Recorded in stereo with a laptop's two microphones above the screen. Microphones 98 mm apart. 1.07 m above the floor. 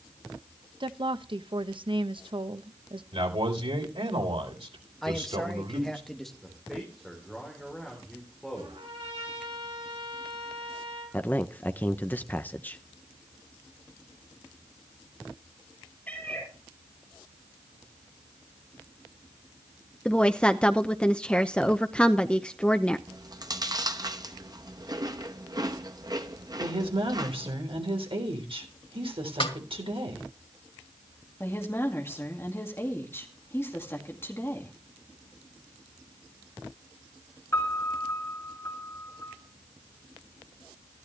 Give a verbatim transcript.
Step lofty, for this name is told. As Lavoisier analyzed. I am sorry to have to dis- The fates are drawing around you close. At length I came to this passage. The boy sat doubled within his chair, so overcome by the extraordinary. By his manner, sir, and his age. He's the second today. By his manner, sir, and his age. He's the second today.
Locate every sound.
0.8 s a woman speaking: 55° right (ahead or behind), 1.1 m
3.1 s a man speaking: 70° right (ahead or behind), 3.5 m
5.0 s a man speaking: centre (ahead or behind), 1.5 m
6.4 s a man speaking: centre (ahead or behind), 3.5 m
8.6 s a trumpet: 70° right (ahead or behind), 6.5 m
11.1 s a man speaking: 15° left (ahead or behind), 0.5 m
16.1 s a cat meowing: 15° left (ahead or behind), 3.5 m
20.1 s a woman speaking: 10° left (ahead or behind), 0.8 m
23.1 s chewing: 40° right (ahead or behind), 0.8 m
26.6 s a woman speaking: 65° right (ahead or behind), 3.5 m
29.4 s a snare drum: 65° left (ahead or behind), 1.8 m
31.4 s a woman speaking: 25° left (ahead or behind), 2 m
37.5 s a piano: 25° left (ahead or behind), 3.5 m